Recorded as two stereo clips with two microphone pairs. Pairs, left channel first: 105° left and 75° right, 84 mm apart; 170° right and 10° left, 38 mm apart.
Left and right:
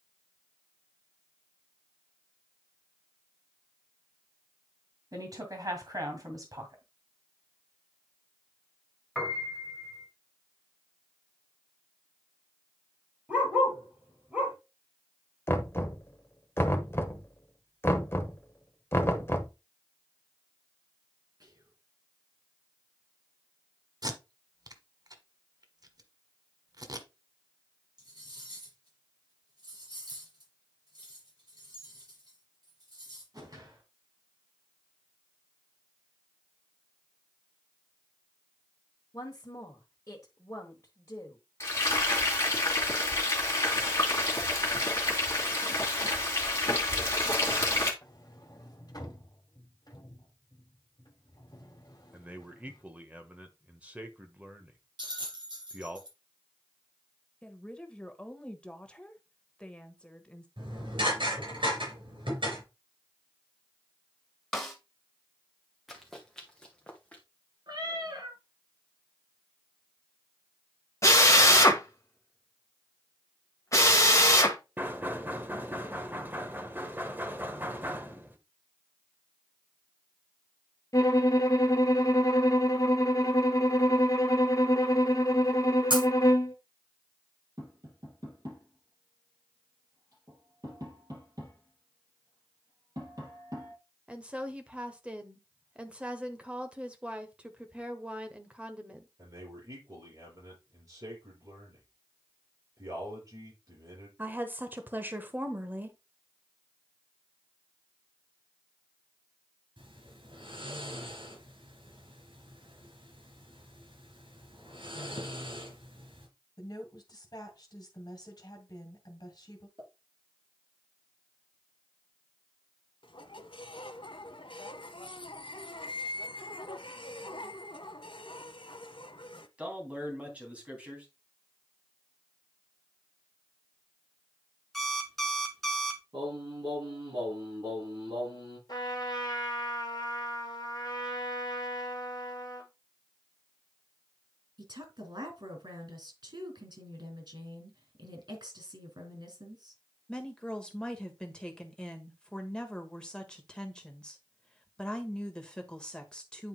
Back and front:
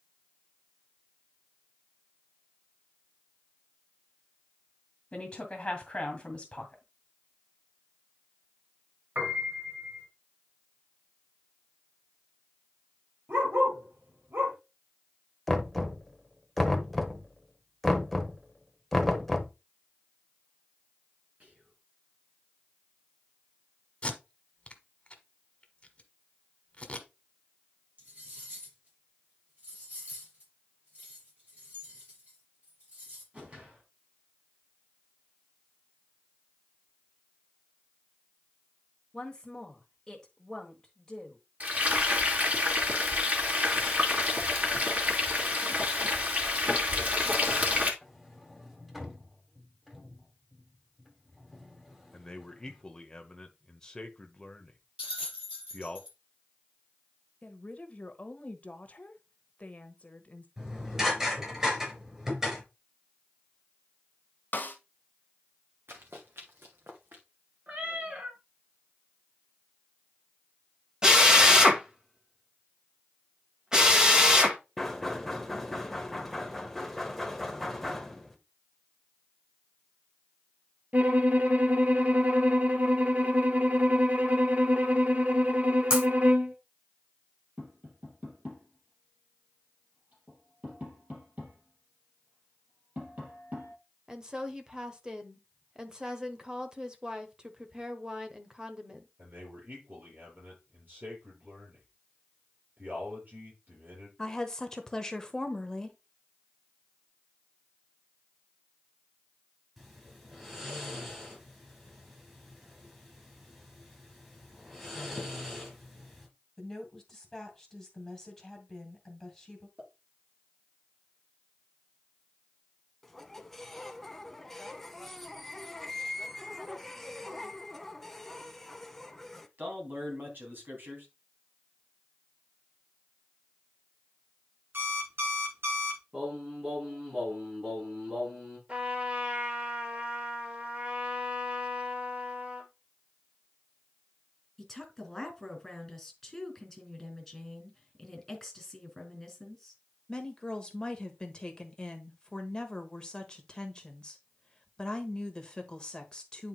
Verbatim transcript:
Then he took a half crown from his pocket. Once more, it won't do. And they were equally eminent in sacred learning. Thial. Get rid of your only daughter? They answered instantly. And so he passed in, and Sazin called to his wife to prepare wine and condiments. And they were equally eminent in sacred learning. Theology, divinity. I had such a pleasure formerly. The note was dispatched as the message had been, and Bathsheba... Donald learned much of the scriptures. Boom, boom, boom, boom, boom. He tucked the lap robe round us, too, continued Emma Jane, in an ecstasy of reminiscence. Many girls might have been taken in, for never were such attentions, but I knew the fickle sex too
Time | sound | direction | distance
5.1 | a woman speaking | 100° right | 1.9 m
9.2 | a piano | 15° left | 3 m
13.3 | a dog barking | straight ahead | 3.5 m
15.5 | knocking | 100° left | 1.0 m
21.4 | whispering | 35° right | 4 m
24.0 | tape being pulled | 110° right | 1.3 m
28.0 | cutlery clinking | 35° right | 4 m
33.3 | a whoosh | 35° right | 3.5 m
39.1 | a woman speaking | 120° left | 1.3 m
41.6 | frying | 55° left | 2.5 m
48.0 | a sliding door | 95° left | 1.8 m
52.1 | a man speaking | 115° right | 1.0 m
55.0 | a bell | 45° right | 4 m
57.4 | a woman speaking | 175° left | 1.1 m
60.6 | dishes clattering | 60° right | 3.5 m
64.5 | a snare drum | 170° right | 1.8 m
65.9 | running footsteps | 15° left | 2 m
67.7 | a cat meowing | 40° right | 2 m
71.0 | a drill | 70° left | 1.5 m
74.8 | knocking | 80° right | 1.0 m
80.9 | a violin | 60° left | 1.1 m
85.9 | breaking glass | 50° right | 6 m
87.6 | tapping | 30° right | 4.5 m
94.1 | a woman speaking | 15° right | 1.1 m
99.2 | a man speaking | 30° right | 6.5 m
104.2 | a woman speaking | 105° right | 0.9 m
109.8 | snoring | 70° right | 3 m
116.6 | a woman speaking | 115° left | 2.0 m
119.8 | a pop | 30° right | 6 m
123.0 | a squeak | 110° left | 0.7 m
129.6 | a man speaking | straight ahead | 3 m
134.7 | an alarm clock | 20° left | 2.5 m
136.1 | singing | 55° right | 7 m
138.7 | a trumpet | 70° left | 2.5 m
144.6 | a woman speaking | 85° right | 2.5 m
150.1 | a woman speaking | 170° left | 1.5 m